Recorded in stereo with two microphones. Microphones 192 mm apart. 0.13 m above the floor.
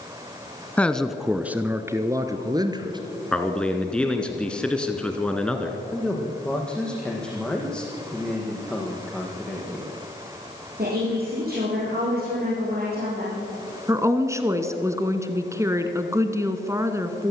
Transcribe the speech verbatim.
Has, of course, an archaeological interest. Probably in the dealings of these citizens with one another. The notebook boxes catch mice, demanded Tom confidently. The A B C children always remember what I tell them. Her own choice was going to be carried a good deal farther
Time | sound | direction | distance
0.8 | a man speaking | 5° left (ahead or behind) | 1.1 m
3.3 | a man speaking | 5° left (ahead or behind) | 2.0 m
5.9 | a man speaking | 5° left (ahead or behind) | 5.5 m
10.8 | a woman speaking | 55° right (ahead or behind) | 7 m
13.9 | a woman speaking | 15° right (ahead or behind) | 1.6 m